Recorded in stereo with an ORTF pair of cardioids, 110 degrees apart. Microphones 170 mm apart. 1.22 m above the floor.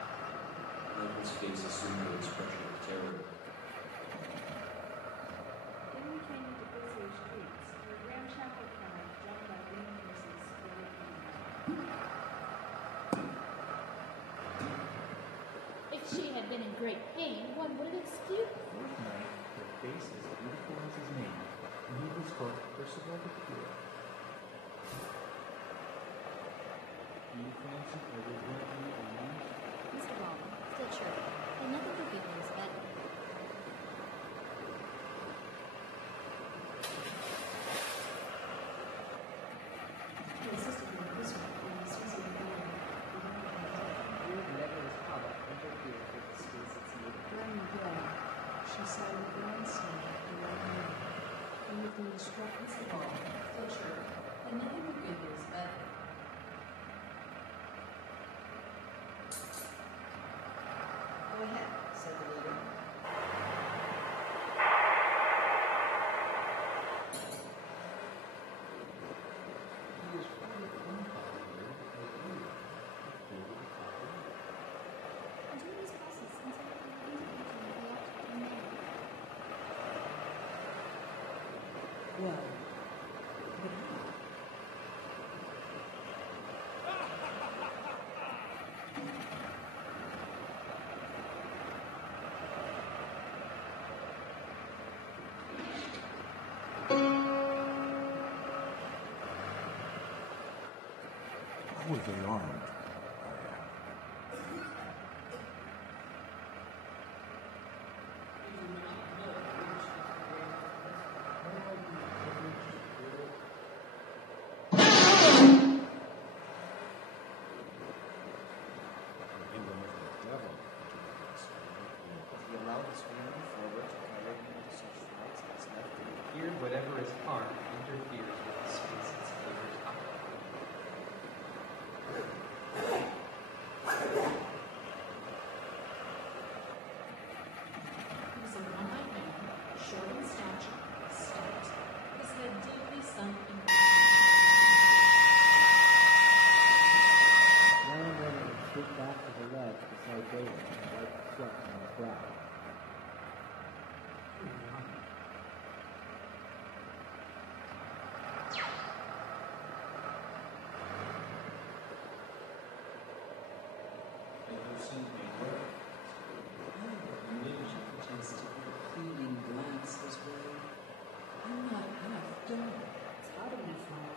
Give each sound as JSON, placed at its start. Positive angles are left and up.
{"t": 0.9, "sound": "a man speaking", "azimuth_deg": 45, "distance_m": 2.5}
{"t": 5.9, "sound": "a woman speaking", "azimuth_deg": -40, "distance_m": 1.1}
{"t": 11.7, "sound": "a pop", "azimuth_deg": -20, "distance_m": 0.9}
{"t": 15.9, "sound": "a woman speaking", "azimuth_deg": 25, "distance_m": 0.9}
{"t": 18.6, "sound": "a man speaking", "azimuth_deg": 0, "distance_m": 0.9}
{"t": 24.8, "sound": "tearing paper", "azimuth_deg": 25, "distance_m": 2.5}
{"t": 27.3, "sound": "a man speaking", "azimuth_deg": -10, "distance_m": 0.6}
{"t": 29.9, "sound": "a woman speaking", "azimuth_deg": -30, "distance_m": 0.5}
{"t": 36.8, "sound": "a splash", "azimuth_deg": 50, "distance_m": 2.5}
{"t": 40.4, "sound": "a woman speaking", "azimuth_deg": 55, "distance_m": 3.5}
{"t": 44.2, "sound": "a man speaking", "azimuth_deg": 10, "distance_m": 1.4}
{"t": 47.3, "sound": "a woman speaking", "azimuth_deg": 70, "distance_m": 1.0}
{"t": 52.6, "sound": "a woman speaking", "azimuth_deg": 25, "distance_m": 3.0}
{"t": 59.3, "sound": "a dropped coin", "azimuth_deg": 60, "distance_m": 2.0}
{"t": 61.3, "sound": "a man speaking", "azimuth_deg": 65, "distance_m": 1.8}
{"t": 63.0, "sound": "an explosion", "azimuth_deg": 15, "distance_m": 1.6}
{"t": 67.1, "sound": "a clunk", "azimuth_deg": 40, "distance_m": 2.5}
{"t": 70.0, "sound": "a man speaking", "azimuth_deg": -40, "distance_m": 2.0}
{"t": 75.5, "sound": "a woman speaking", "azimuth_deg": -60, "distance_m": 1.4}
{"t": 82.2, "sound": "a woman speaking", "azimuth_deg": 45, "distance_m": 1.0}
{"t": 86.8, "sound": "laughter", "azimuth_deg": 60, "distance_m": 0.5}
{"t": 89.0, "sound": "a snare drum", "azimuth_deg": 60, "distance_m": 4.5}
{"t": 95.4, "sound": "a drawer", "azimuth_deg": -5, "distance_m": 1.5}
{"t": 96.9, "sound": "a piano", "azimuth_deg": 30, "distance_m": 0.7}
{"t": 101.8, "sound": "a man speaking", "azimuth_deg": 15, "distance_m": 0.5}
{"t": 104.3, "sound": "a cough", "azimuth_deg": 50, "distance_m": 3.5}
{"t": 108.4, "sound": "a man speaking", "azimuth_deg": 55, "distance_m": 4.5}
{"t": 111.4, "sound": "a man speaking", "azimuth_deg": 65, "distance_m": 3.5}
{"t": 114.7, "sound": "a scream", "azimuth_deg": 30, "distance_m": 1.4}
{"t": 119.3, "sound": "a man speaking", "azimuth_deg": 50, "distance_m": 0.7}
{"t": 122.3, "sound": "a man speaking", "azimuth_deg": 65, "distance_m": 0.8}
{"t": 126.3, "sound": "a man speaking", "azimuth_deg": -5, "distance_m": 1.8}
{"t": 132.0, "sound": "a zipper", "azimuth_deg": 35, "distance_m": 3.0}
{"t": 138.3, "sound": "a woman speaking", "azimuth_deg": 0, "distance_m": 2.0}
{"t": 143.7, "sound": "a drill", "azimuth_deg": 45, "distance_m": 1.2}
{"t": 147.8, "sound": "a man speaking", "azimuth_deg": -15, "distance_m": 0.6}
{"t": 154.3, "sound": "a man speaking", "azimuth_deg": -20, "distance_m": 1.7}
{"t": 158.5, "sound": "a bird", "azimuth_deg": -10, "distance_m": 0.9}
{"t": 164.5, "sound": "a man speaking", "azimuth_deg": 40, "distance_m": 4.0}
{"t": 166.7, "sound": "a woman speaking", "azimuth_deg": 65, "distance_m": 1.7}
{"t": 173.2, "sound": "a woman speaking", "azimuth_deg": -5, "distance_m": 1.9}